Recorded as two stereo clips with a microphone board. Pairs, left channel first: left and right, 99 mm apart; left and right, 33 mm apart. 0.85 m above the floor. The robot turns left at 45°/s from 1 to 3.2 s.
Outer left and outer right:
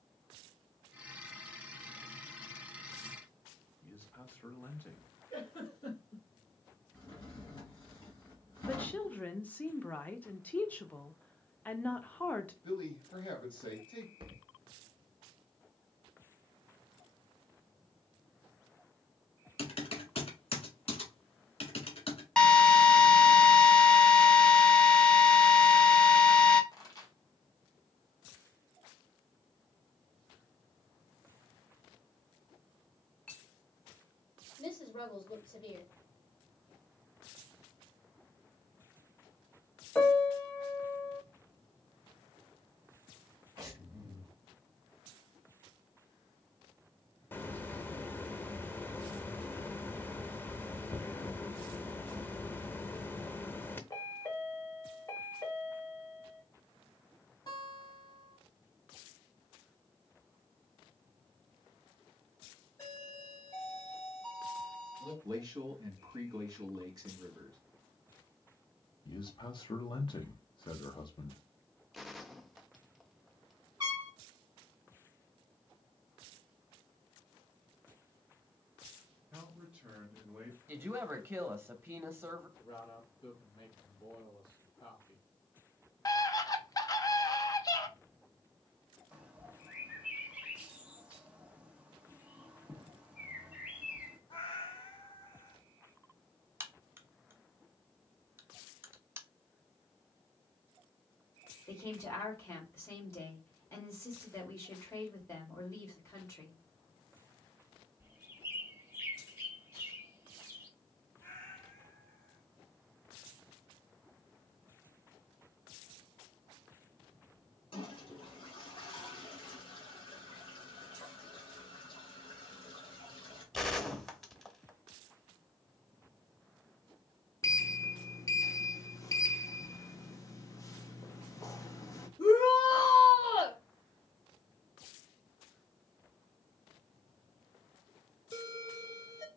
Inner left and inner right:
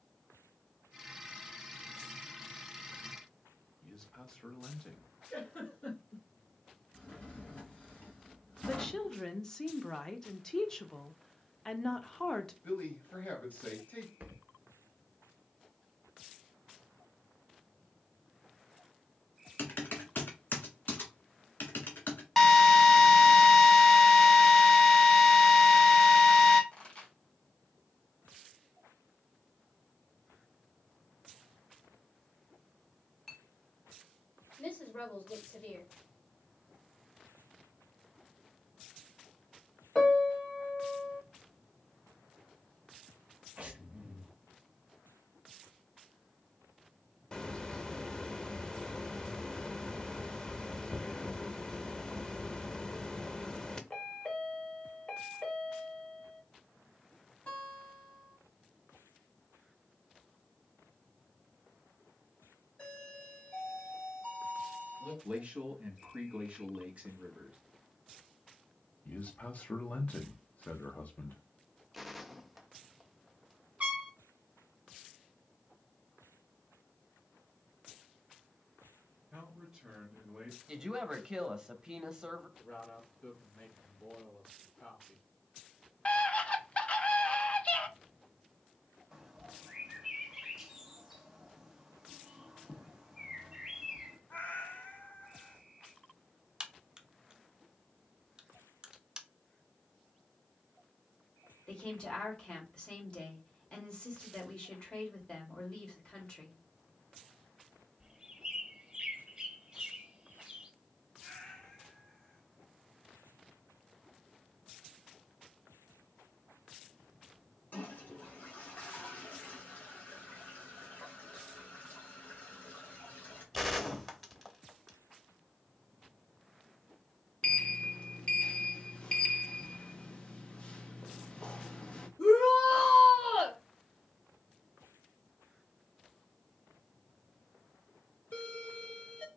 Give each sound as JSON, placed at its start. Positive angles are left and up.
{"t": 3.8, "sound": "a man speaking", "side_deg": 20, "distance_m": 1.0}
{"t": 5.3, "sound": "a giggle", "side_deg": 45, "distance_m": 2.5}
{"t": 6.9, "sound": "a drawer", "side_deg": 50, "distance_m": 2.5}
{"t": 8.7, "sound": "a woman speaking", "side_deg": 15, "distance_m": 0.6}
{"t": 12.6, "sound": "a man speaking", "side_deg": 55, "distance_m": 1.8}
{"t": 14.2, "sound": "a thud", "side_deg": -50, "distance_m": 0.9}
{"t": 19.6, "sound": "typing on a keyboard", "side_deg": 75, "distance_m": 1.4}
{"t": 22.4, "sound": "a drill", "side_deg": 5, "distance_m": 0.7}
{"t": 26.7, "sound": "a pop", "side_deg": 40, "distance_m": 1.4}
{"t": 33.3, "sound": "a clink", "side_deg": 15, "distance_m": 0.8}
{"t": 34.6, "sound": "a woman speaking", "side_deg": 55, "distance_m": 1.8}
{"t": 40.0, "sound": "a piano", "side_deg": 15, "distance_m": 1.1}
{"t": 43.6, "sound": "breathing", "side_deg": -40, "distance_m": 1.2}
{"t": 47.3, "sound": "a hiss", "side_deg": 20, "distance_m": 0.6}
{"t": 53.9, "sound": "a chime", "side_deg": 30, "distance_m": 1.2}
{"t": 57.5, "sound": "a guitar", "side_deg": 45, "distance_m": 2.5}
{"t": 62.8, "sound": "a doorbell", "side_deg": 35, "distance_m": 3.0}
{"t": 65.2, "sound": "a man speaking", "side_deg": -40, "distance_m": 1.4}
{"t": 69.0, "sound": "a man speaking", "side_deg": 55, "distance_m": 0.6}
{"t": 71.9, "sound": "a gunshot", "side_deg": 0, "distance_m": 0.6}
{"t": 73.8, "sound": "a trumpet", "side_deg": -45, "distance_m": 1.3}
{"t": 79.3, "sound": "a man speaking", "side_deg": -10, "distance_m": 1.1}
{"t": 80.7, "sound": "a woman speaking", "side_deg": -25, "distance_m": 1.0}
{"t": 82.6, "sound": "a man speaking", "side_deg": 55, "distance_m": 1.7}
{"t": 86.0, "sound": "a scream", "side_deg": 40, "distance_m": 0.8}
{"t": 89.1, "sound": "a bird", "side_deg": -10, "distance_m": 0.9}
{"t": 94.3, "sound": "a cat meowing", "side_deg": 65, "distance_m": 0.9}
{"t": 96.6, "sound": "a crack", "side_deg": -25, "distance_m": 0.8}
{"t": 101.7, "sound": "a woman speaking", "side_deg": 30, "distance_m": 2.0}
{"t": 108.0, "sound": "a bird", "side_deg": -25, "distance_m": 1.0}
{"t": 111.2, "sound": "a cat meowing", "side_deg": 20, "distance_m": 2.0}
{"t": 117.7, "sound": "a toilet flushing", "side_deg": 60, "distance_m": 1.7}
{"t": 123.5, "sound": "a gunshot", "side_deg": 0, "distance_m": 0.8}
{"t": 127.4, "sound": "a sliding door", "side_deg": 35, "distance_m": 0.7}
{"t": 132.2, "sound": "a shout", "side_deg": 35, "distance_m": 2.0}
{"t": 138.3, "sound": "a doorbell", "side_deg": 35, "distance_m": 1.1}